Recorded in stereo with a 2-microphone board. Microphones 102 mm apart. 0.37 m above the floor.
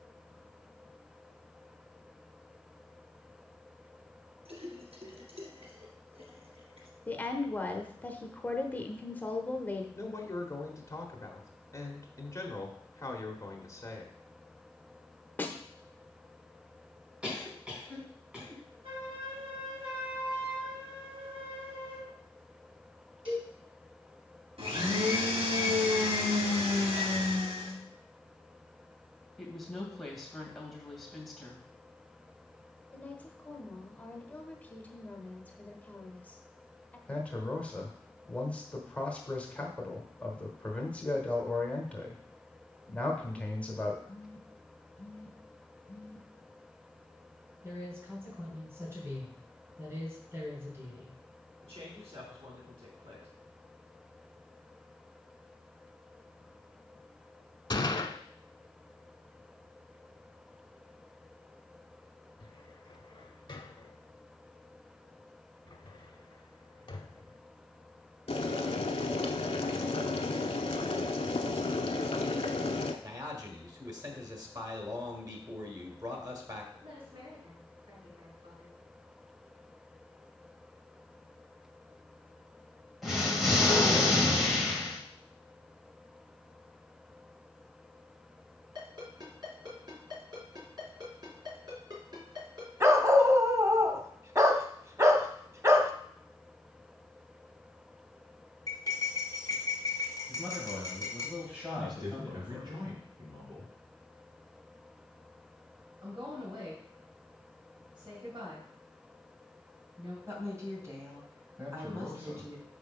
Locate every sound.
4.5 s a splash: 75° right (ahead or behind), 1.7 m
7.1 s a woman speaking: 15° left (ahead or behind), 0.9 m
9.9 s a man speaking: 30° left (ahead or behind), 1.2 m
15.4 s a snare drum: 20° left (ahead or behind), 0.9 m
17.2 s a cough: 10° right (ahead or behind), 3.5 m
18.8 s a flute: 60° right (ahead or behind), 4.5 m
23.2 s a cowbell: 60° right (ahead or behind), 4.5 m
24.6 s a blender: 65° right (ahead or behind), 2 m
29.4 s a woman speaking: centre (ahead or behind), 2 m
32.9 s a woman speaking: 15° left (ahead or behind), 1.0 m
37.1 s a man speaking: 10° left (ahead or behind), 1.1 m
44.1 s a phone buzzing: 20° left (ahead or behind), 0.9 m
47.6 s a man speaking: 25° right (ahead or behind), 3.5 m
51.6 s a man speaking: 70° right (ahead or behind), 3.5 m
57.7 s a gunshot: 45° left (ahead or behind), 0.6 m
62.4 s a cupboard door: 50° left (ahead or behind), 0.7 m
68.3 s boiling: 80° left, 0.8 m
73.0 s a man speaking: 35° right (ahead or behind), 1.6 m
76.8 s a woman speaking: 60° right (ahead or behind), 4.5 m
83.0 s an explosion: centre (ahead or behind), 2 m
88.8 s a ringtone: 45° right (ahead or behind), 3.5 m
92.8 s a dog barking: 30° right (ahead or behind), 0.6 m
98.7 s cutlery clinking: 30° left (ahead or behind), 2 m
100.3 s a man speaking: 10° right (ahead or behind), 2 m
101.7 s a man speaking: 50° right (ahead or behind), 3.5 m
106.0 s a woman speaking: 50° right (ahead or behind), 2.5 m
110.3 s a woman speaking: 30° right (ahead or behind), 3 m
111.6 s a man speaking: 30° right (ahead or behind), 1.7 m